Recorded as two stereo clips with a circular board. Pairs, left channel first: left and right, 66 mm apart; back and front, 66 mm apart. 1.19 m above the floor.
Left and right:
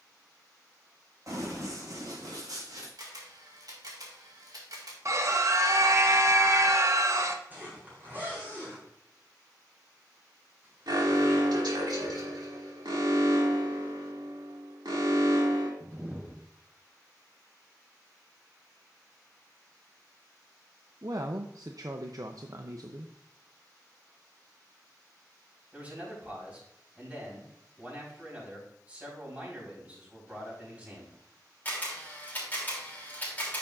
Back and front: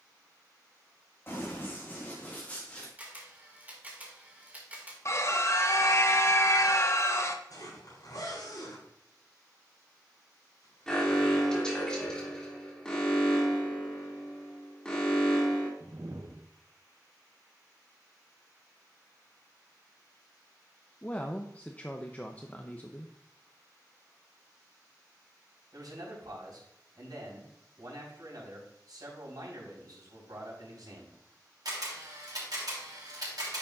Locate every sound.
1.3 s running footsteps: 125° right, 4 m; by 2.9 s 105° right, 4 m
3.0 s a camera shutter: 65° right, 2 m
5.0 s a scream: 135° right, 1.1 m
7.5 s a zipper: 155° right, 4.5 m
10.9 s an alarm: 100° right, 2.5 m
15.8 s a whoosh: 15° right, 0.6 m
21.0 s a woman speaking: 115° right, 0.6 m
25.7 s a man speaking: 25° right, 4 m
31.6 s a camera shutter: 25° left, 3 m